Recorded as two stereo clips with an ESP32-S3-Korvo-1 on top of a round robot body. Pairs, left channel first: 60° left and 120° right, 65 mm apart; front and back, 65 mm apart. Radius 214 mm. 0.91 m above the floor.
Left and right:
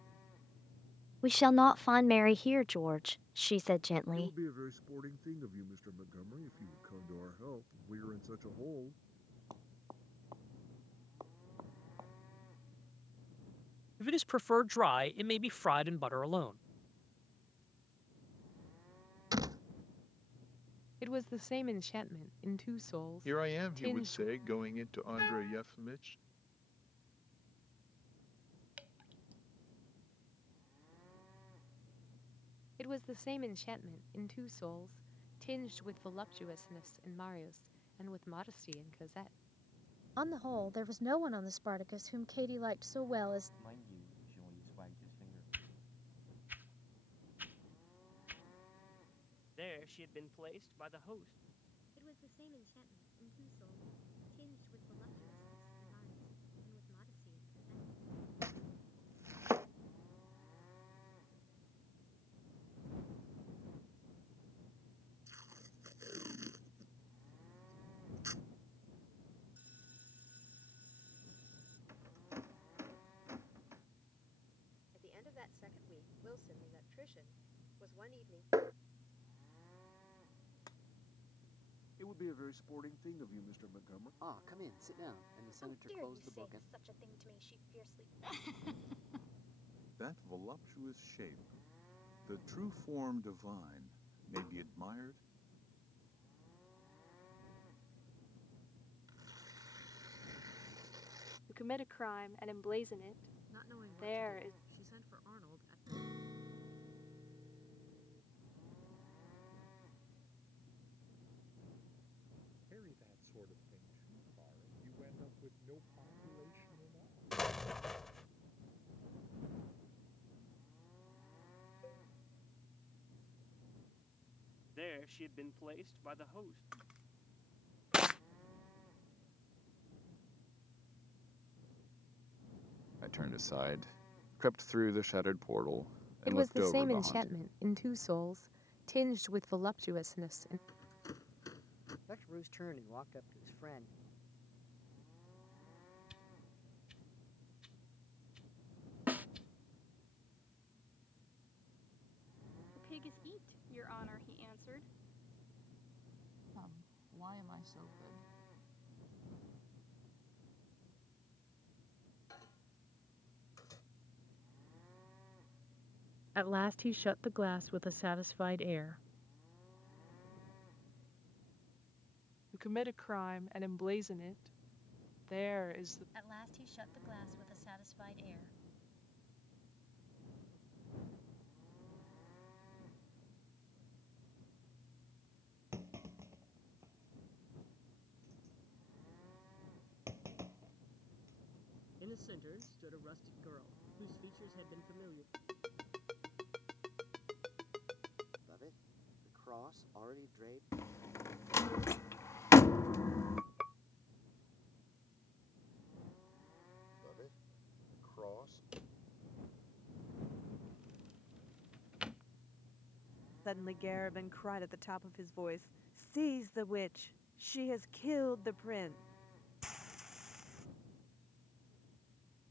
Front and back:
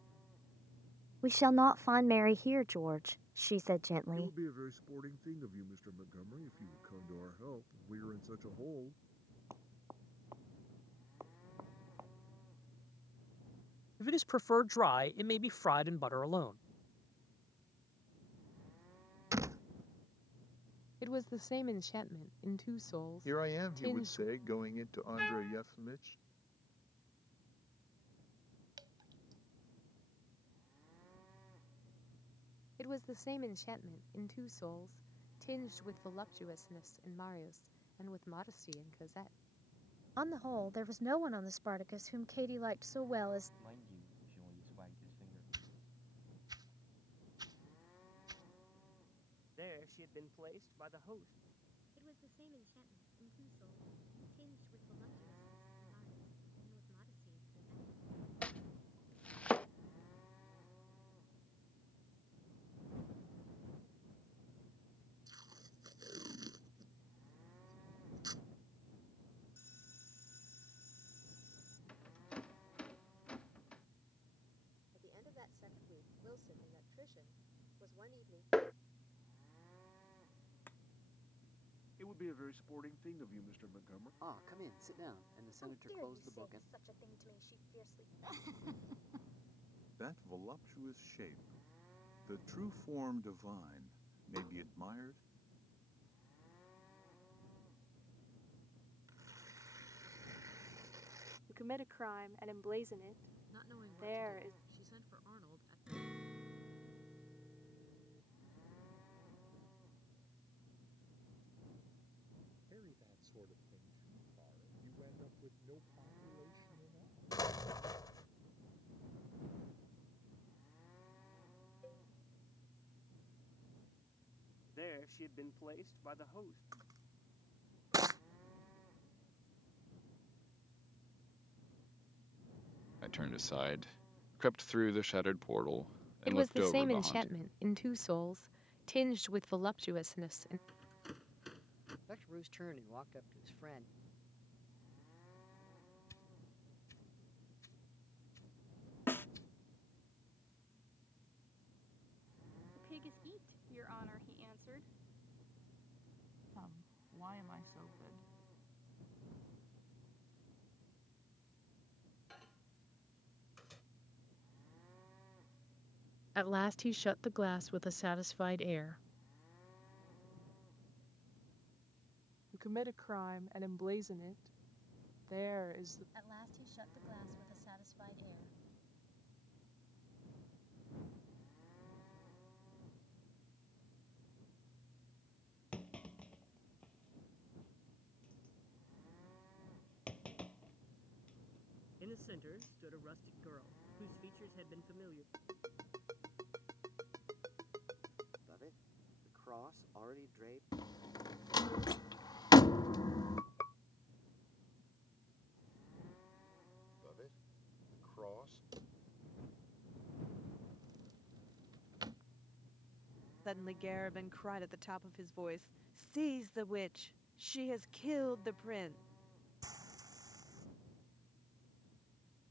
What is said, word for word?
"We shall not find Mary here, George," she said gently. "It would be a very sporting thing of you, Mister Montgomery, if you would come to our help. We are in such a hole." If it is preferred dry, it may be fried in butter alone. It was the same enchantment in Two Souls. "Here I am," he would say, going into Andrei Yefimych. It was the same enchantment in Two Souls, tinged with voluptuousness in Marius and with modesty in Cosette. On the whole, there was no one on the Spartacus whom Katy liked so well as... Mind you, Jean wagged his finger. There she had been placed by the host. It was the same enchantment in Two Souls, tinged with voluptuousness in Marius and with modesty in Cosette. That second week, Wilson, the electrician, was one evening... "It would be a very sporting thing of you, Mister Montgomery." "Ah, come in, sit down." And the senator closed the book and... "Such a thing to me," she fiercely... "That voluptuous shape, the true form divine, may be admired..." "You commit a crime and emblazon it. Not knowing what there to do, is... she sent for Arnold at the... Carry that sort of thing too far, you end up with no population at all." There she had been placed by the host. I turned aside, crept through the shattered portal, and looked over behind. It was the same enchantment in Two Souls, tinged with voluptuousness and... Doctor Bruce turned and walked up to his friend. "The pig is eat, Your Honor," he answered. "Come, why am I so good?" At last he shut the glass with a satisfied air. "You commit a crime and emblazon it. There is the..." At last he shut the glass with a satisfied air. In the center stood a rustic girl, whose features had been familiar. Above it, the cross already draped. Above it, the cross. Suddenly Garabin cried at the top of his voice, "Seize the witch! She has killed the prince!"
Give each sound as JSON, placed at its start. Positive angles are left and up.
{"t": 1.2, "sound": "a woman speaking", "azimuth_deg": 150}
{"t": 4.2, "sound": "a man speaking", "azimuth_deg": -150}
{"t": 9.5, "sound": "knocking", "azimuth_deg": -135}
{"t": 14.0, "sound": "a man speaking", "azimuth_deg": -30}
{"t": 19.3, "sound": "a door slam", "azimuth_deg": -140}
{"t": 21.0, "sound": "a woman speaking", "azimuth_deg": -20}
{"t": 23.2, "sound": "a man speaking", "azimuth_deg": -25}
{"t": 25.2, "sound": "a trumpet", "azimuth_deg": 85}
{"t": 28.8, "sound": "dripping", "azimuth_deg": 170}
{"t": 32.8, "sound": "a woman speaking", "azimuth_deg": -10}
{"t": 38.7, "sound": "scissors", "azimuth_deg": 0}
{"t": 40.2, "sound": "a woman speaking", "azimuth_deg": -140}
{"t": 43.6, "sound": "a man speaking", "azimuth_deg": 115}
{"t": 45.5, "sound": "a whoosh", "azimuth_deg": 180}
{"t": 49.6, "sound": "a man speaking", "azimuth_deg": 150}
{"t": 52.0, "sound": "a woman speaking", "azimuth_deg": 120}
{"t": 58.4, "sound": "chopping", "azimuth_deg": -70}
{"t": 65.3, "sound": "tape being pulled", "azimuth_deg": -165}
{"t": 69.6, "sound": "a bell", "azimuth_deg": -55}
{"t": 71.9, "sound": "a rattle", "azimuth_deg": -75}
{"t": 74.9, "sound": "a woman speaking", "azimuth_deg": 165}
{"t": 78.5, "sound": "tapping", "azimuth_deg": -85}
{"t": 80.7, "sound": "chopping", "azimuth_deg": 60}
{"t": 82.0, "sound": "a man speaking", "azimuth_deg": 70}
{"t": 84.2, "sound": "a man speaking", "azimuth_deg": -145}
{"t": 85.6, "sound": "a woman speaking", "azimuth_deg": -35}
{"t": 88.2, "sound": "a giggle", "azimuth_deg": 145}
{"t": 90.0, "sound": "a man speaking", "azimuth_deg": -145}
{"t": 94.4, "sound": "a snare drum", "azimuth_deg": -160}
{"t": 99.1, "sound": "tearing paper", "azimuth_deg": -145}
{"t": 101.5, "sound": "a woman speaking", "azimuth_deg": 125}
{"t": 103.5, "sound": "a woman speaking", "azimuth_deg": -160}
{"t": 105.9, "sound": "a guitar", "azimuth_deg": -105}
{"t": 112.7, "sound": "a man speaking", "azimuth_deg": -170}
{"t": 117.3, "sound": "an explosion", "azimuth_deg": -25}
{"t": 121.8, "sound": "a cowbell", "azimuth_deg": 110}
{"t": 124.8, "sound": "a man speaking", "azimuth_deg": -35}
{"t": 126.7, "sound": "crushing", "azimuth_deg": 160}
{"t": 133.0, "sound": "a man speaking", "azimuth_deg": -95}
{"t": 136.3, "sound": "a woman speaking", "azimuth_deg": -100}
{"t": 140.7, "sound": "a rattle", "azimuth_deg": 95}
{"t": 142.1, "sound": "a man speaking", "azimuth_deg": 100}
{"t": 146.1, "sound": "a whoosh", "azimuth_deg": -40}
{"t": 149.1, "sound": "a snare drum", "azimuth_deg": -55}
{"t": 152.8, "sound": "a woman speaking", "azimuth_deg": 120}
{"t": 156.6, "sound": "a woman speaking", "azimuth_deg": -125}
{"t": 162.3, "sound": "a microwave", "azimuth_deg": 90}
{"t": 166.3, "sound": "a woman speaking", "azimuth_deg": -90}
{"t": 172.5, "sound": "a woman speaking", "azimuth_deg": 155}
{"t": 176.1, "sound": "a woman speaking", "azimuth_deg": 155}
{"t": 185.7, "sound": "a clunk", "azimuth_deg": -75}
{"t": 192.0, "sound": "a man speaking", "azimuth_deg": -130}
{"t": 195.3, "sound": "a ringtone", "azimuth_deg": 145}
{"t": 198.5, "sound": "a man speaking", "azimuth_deg": -140}
{"t": 200.7, "sound": "a door slam", "azimuth_deg": 15}
{"t": 203.4, "sound": "frying", "azimuth_deg": -40}
{"t": 207.0, "sound": "a man speaking", "azimuth_deg": 80}
{"t": 208.7, "sound": "a drawer", "azimuth_deg": 165}
{"t": 213.4, "sound": "a woman speaking", "azimuth_deg": 105}
{"t": 219.6, "sound": "frying", "azimuth_deg": 155}